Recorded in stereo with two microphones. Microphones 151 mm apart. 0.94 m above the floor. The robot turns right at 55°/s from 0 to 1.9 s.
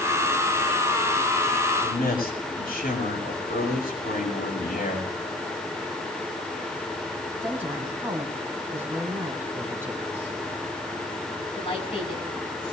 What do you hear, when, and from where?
1.8 s a man speaking: 70° left (ahead or behind), 6.5 m; by 5.2 s 75° left (ahead or behind), 6.5 m
7.4 s a woman speaking: 15° right (ahead or behind), 8.5 m
11.6 s a woman speaking: 40° left (ahead or behind), 5.5 m